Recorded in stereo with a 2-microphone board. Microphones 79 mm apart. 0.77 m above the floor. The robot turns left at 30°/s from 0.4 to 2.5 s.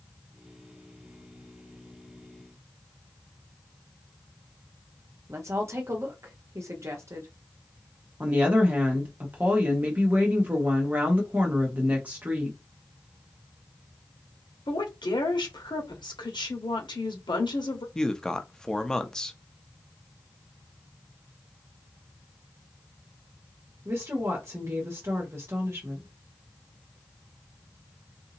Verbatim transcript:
Let's all take a look, he suggested. On the other hand, Apollyon may be waiting for one round the corner of the next street. But what garish purpose could she want to use bunches of... You've got four months. Mister Watson gave a start of astonishment.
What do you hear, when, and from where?
5.3 s a woman speaking: 35° right (ahead or behind), 1.0 m
8.2 s a woman speaking: 20° right (ahead or behind), 1.1 m
14.7 s a woman speaking: 70° left (ahead or behind), 1.4 m
17.9 s a man speaking: 10° left (ahead or behind), 0.5 m
23.9 s a woman speaking: 35° right (ahead or behind), 1.2 m